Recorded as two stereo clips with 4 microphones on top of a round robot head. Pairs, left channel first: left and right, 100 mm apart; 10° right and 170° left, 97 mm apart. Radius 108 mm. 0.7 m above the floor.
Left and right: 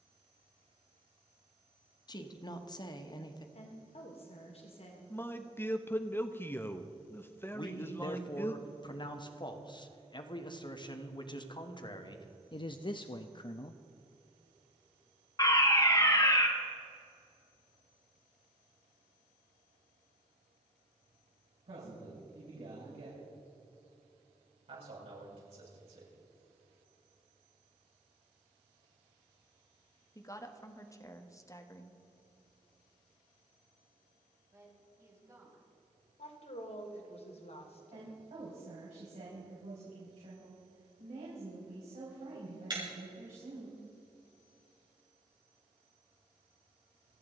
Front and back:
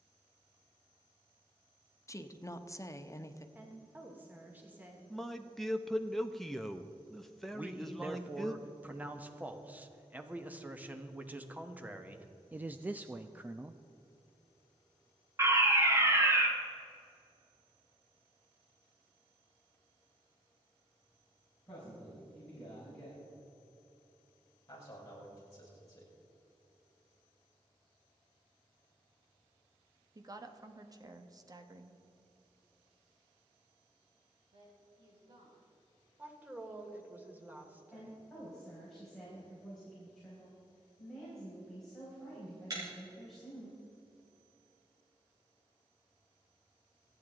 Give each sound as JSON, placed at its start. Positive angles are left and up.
{"t": 2.1, "sound": "a woman speaking", "azimuth_deg": 45, "distance_m": 1.1}
{"t": 3.5, "sound": "a woman speaking", "azimuth_deg": 100, "distance_m": 2.5}
{"t": 5.1, "sound": "a man speaking", "azimuth_deg": 75, "distance_m": 0.8}
{"t": 7.5, "sound": "a man speaking", "azimuth_deg": 100, "distance_m": 1.4}
{"t": 12.5, "sound": "a man speaking", "azimuth_deg": 100, "distance_m": 0.7}
{"t": 15.4, "sound": "a fire alarm", "azimuth_deg": 120, "distance_m": 2.5}
{"t": 21.7, "sound": "a man speaking", "azimuth_deg": -85, "distance_m": 5.5}
{"t": 24.7, "sound": "a man speaking", "azimuth_deg": -70, "distance_m": 5.5}
{"t": 30.1, "sound": "a woman speaking", "azimuth_deg": 135, "distance_m": 1.4}
{"t": 34.5, "sound": "a woman speaking", "azimuth_deg": -150, "distance_m": 5.0}
{"t": 36.2, "sound": "a woman speaking", "azimuth_deg": 100, "distance_m": 2.5}
{"t": 37.9, "sound": "a woman speaking", "azimuth_deg": -95, "distance_m": 4.5}
{"t": 42.7, "sound": "breaking glass", "azimuth_deg": -135, "distance_m": 6.0}